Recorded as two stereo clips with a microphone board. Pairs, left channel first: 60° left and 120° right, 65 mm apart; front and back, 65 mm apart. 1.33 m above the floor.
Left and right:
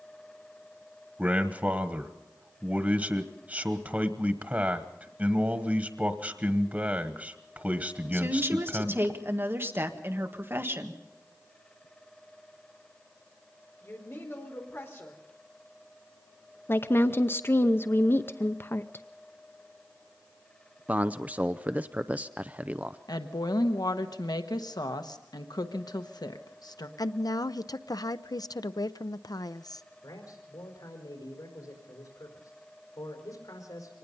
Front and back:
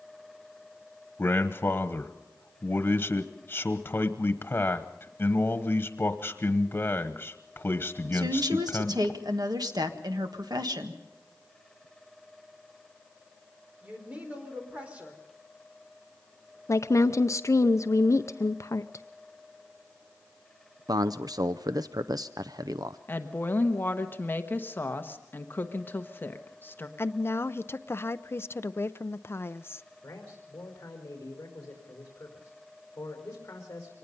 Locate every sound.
1.2 s a man speaking: 55° right, 1.2 m
8.1 s a woman speaking: 175° right, 1.7 m
13.8 s a woman speaking: 110° left, 4 m
16.7 s a woman speaking: 15° left, 0.6 m
20.9 s a man speaking: 175° left, 0.5 m
23.1 s a woman speaking: 60° left, 1.1 m
27.0 s a woman speaking: 50° left, 0.6 m
30.0 s a man speaking: 55° left, 4.5 m